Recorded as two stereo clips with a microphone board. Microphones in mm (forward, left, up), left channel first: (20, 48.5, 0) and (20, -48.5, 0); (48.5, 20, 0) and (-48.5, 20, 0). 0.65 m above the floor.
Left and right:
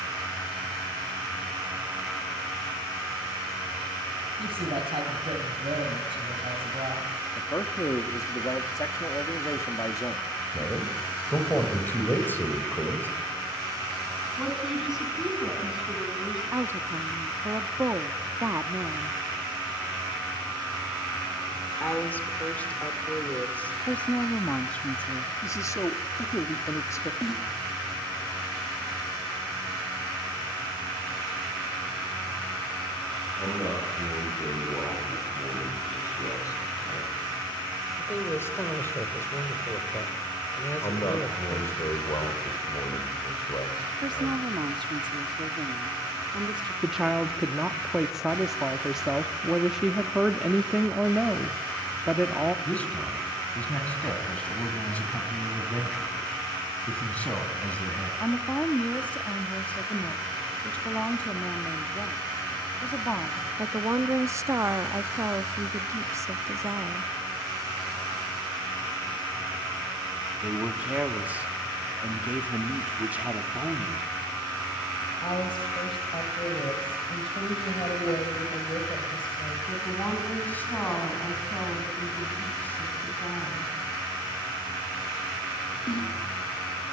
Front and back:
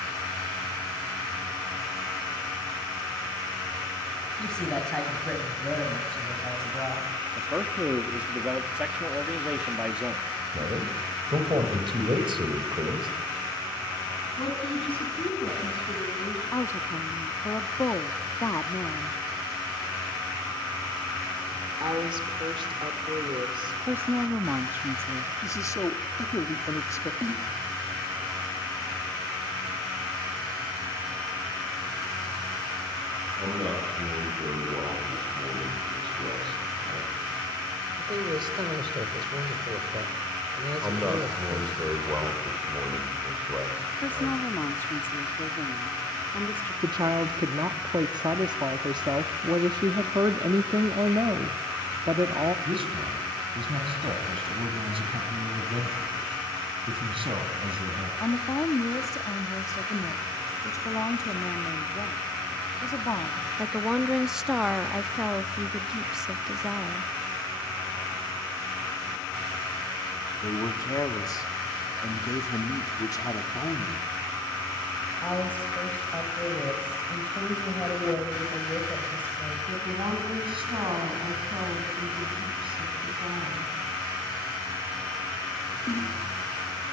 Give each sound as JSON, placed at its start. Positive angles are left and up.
{"t": 4.4, "sound": "a man speaking", "azimuth_deg": -80, "distance_m": 3.5}
{"t": 7.4, "sound": "a man speaking", "azimuth_deg": 110, "distance_m": 1.4}
{"t": 10.5, "sound": "a man speaking", "azimuth_deg": 160, "distance_m": 3.5}
{"t": 14.4, "sound": "a woman speaking", "azimuth_deg": -5, "distance_m": 6.5}
{"t": 16.5, "sound": "a woman speaking", "azimuth_deg": -40, "distance_m": 0.8}
{"t": 21.8, "sound": "a woman speaking", "azimuth_deg": 160, "distance_m": 2.0}
{"t": 23.9, "sound": "a woman speaking", "azimuth_deg": 145, "distance_m": 0.6}
{"t": 25.4, "sound": "a man speaking", "azimuth_deg": 45, "distance_m": 1.0}
{"t": 27.2, "sound": "a snare drum", "azimuth_deg": -175, "distance_m": 1.2}
{"t": 33.4, "sound": "a man speaking", "azimuth_deg": 145, "distance_m": 9.0}
{"t": 38.0, "sound": "a woman speaking", "azimuth_deg": 150, "distance_m": 2.5}
{"t": 40.8, "sound": "a man speaking", "azimuth_deg": 110, "distance_m": 2.5}
{"t": 44.0, "sound": "a woman speaking", "azimuth_deg": -65, "distance_m": 1.0}
{"t": 46.8, "sound": "a woman speaking", "azimuth_deg": -175, "distance_m": 0.8}
{"t": 52.6, "sound": "a man speaking", "azimuth_deg": 165, "distance_m": 4.0}
{"t": 58.2, "sound": "a woman speaking", "azimuth_deg": 25, "distance_m": 1.2}
{"t": 63.6, "sound": "a woman speaking", "azimuth_deg": -100, "distance_m": 0.6}
{"t": 70.4, "sound": "a man speaking", "azimuth_deg": -25, "distance_m": 1.6}
{"t": 75.2, "sound": "a woman speaking", "azimuth_deg": 70, "distance_m": 3.0}
{"t": 79.7, "sound": "a woman speaking", "azimuth_deg": 160, "distance_m": 6.0}
{"t": 85.9, "sound": "a snare drum", "azimuth_deg": 65, "distance_m": 5.0}